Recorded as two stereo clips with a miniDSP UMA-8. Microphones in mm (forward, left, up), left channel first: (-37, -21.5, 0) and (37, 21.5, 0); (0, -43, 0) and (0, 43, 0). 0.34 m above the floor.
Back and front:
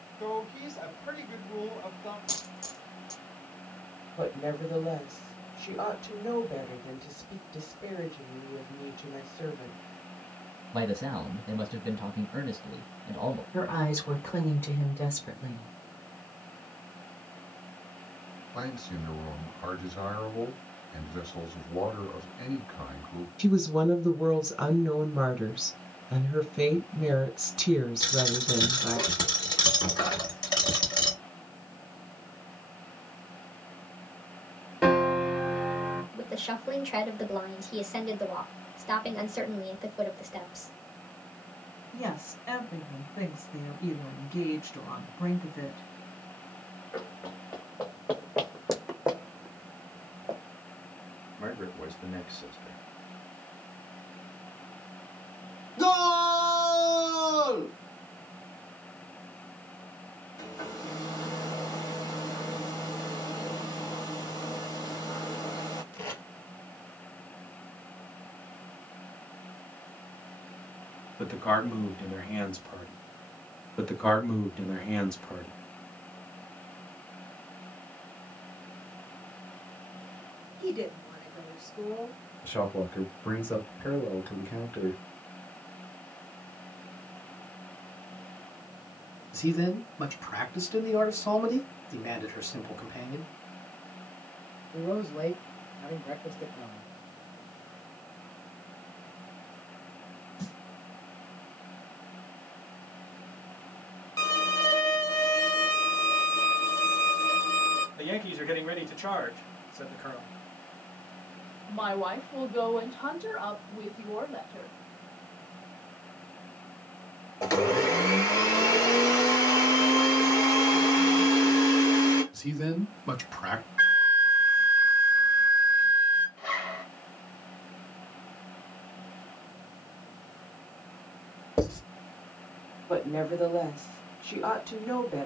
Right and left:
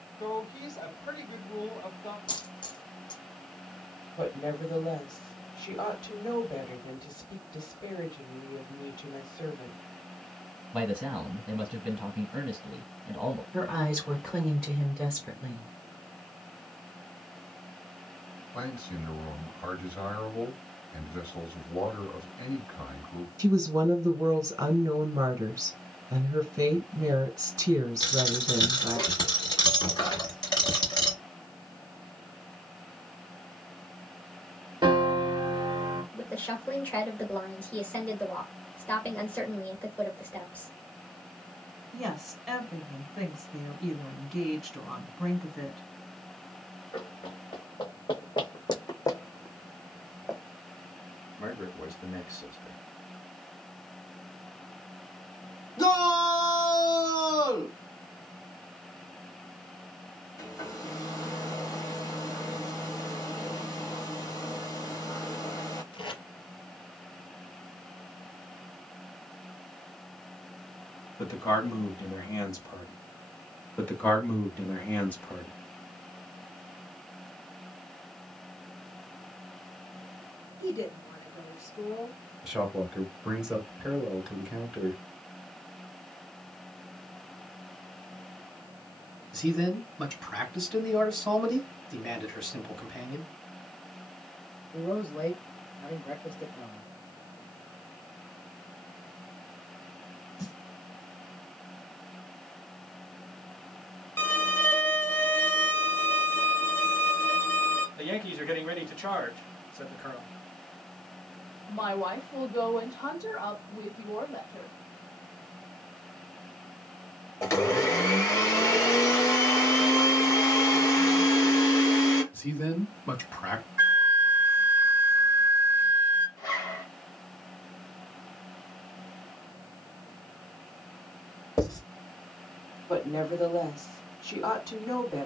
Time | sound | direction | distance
0.2 | a woman speaking | 105° right | 2 m
2.3 | a dropped coin | 70° right | 0.9 m
4.2 | a woman speaking | 105° right | 2 m
10.7 | a man speaking | 5° right | 1.2 m
13.5 | a woman speaking | 170° right | 1.2 m
18.5 | a man speaking | 125° right | 2 m
23.4 | a woman speaking | 115° left | 1.2 m
28.0 | a dropped coin | 120° right | 1.6 m
34.8 | a piano | 120° left | 0.6 m
36.1 | a woman speaking | 60° right | 1.3 m
41.9 | a woman speaking | 175° right | 1.4 m
46.9 | running footsteps | 95° right | 1.5 m
51.4 | a man speaking | 90° right | 1.9 m
55.8 | a shout | 110° right | 1.5 m
60.4 | a hair dryer | 120° right | 1.6 m
65.9 | tape being pulled | 90° right | 1.8 m
71.2 | a man speaking | 80° right | 1.5 m
73.8 | a man speaking | 85° right | 0.9 m
80.6 | a woman speaking | 80° right | 1.7 m
82.4 | a man speaking | 170° left | 1.3 m
89.3 | a man speaking | 165° right | 1.5 m
94.7 | a man speaking | 120° right | 0.8 m
100.4 | a snare drum | 115° right | 2 m
104.2 | a violin | 140° right | 0.9 m
108.0 | a man speaking | 155° right | 1.7 m
111.7 | a woman speaking | 85° right | 1.3 m
117.4 | a blender | 125° right | 1.1 m
122.3 | a man speaking | 70° right | 0.9 m
123.8 | a flute | 85° left | 0.7 m
126.4 | a zipper | 90° right | 1.7 m
131.6 | writing | 105° right | 2 m
132.9 | a woman speaking | 95° right | 1.9 m